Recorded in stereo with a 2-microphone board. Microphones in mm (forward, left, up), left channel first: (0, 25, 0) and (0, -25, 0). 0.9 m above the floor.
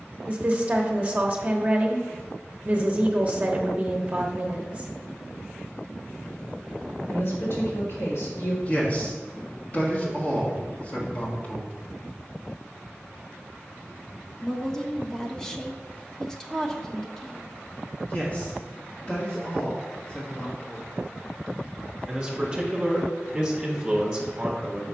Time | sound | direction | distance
0.3 | a woman speaking | 30° right (ahead or behind) | 0.8 m
7.1 | a woman speaking | 70° left (ahead or behind) | 3 m
8.6 | a man speaking | 35° left (ahead or behind) | 1.7 m
14.4 | a woman speaking | 15° left (ahead or behind) | 0.8 m
18.1 | a man speaking | 35° left (ahead or behind) | 1.2 m
22.1 | a man speaking | 10° right (ahead or behind) | 1.7 m